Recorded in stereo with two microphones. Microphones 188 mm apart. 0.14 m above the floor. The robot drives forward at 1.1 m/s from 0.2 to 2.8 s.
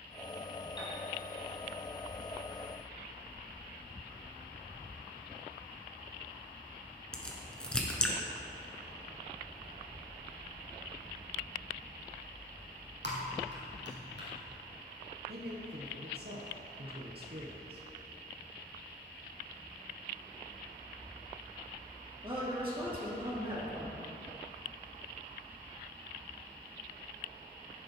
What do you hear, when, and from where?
0.8 s a piano: 25° left (ahead or behind), 3.5 m
7.1 s a crack: 5° left (ahead or behind), 1.6 m
13.0 s typing on a keyboard: 70° right (ahead or behind), 3 m
15.3 s a man speaking: 60° right (ahead or behind), 2.5 m
22.2 s a woman speaking: 30° right (ahead or behind), 4 m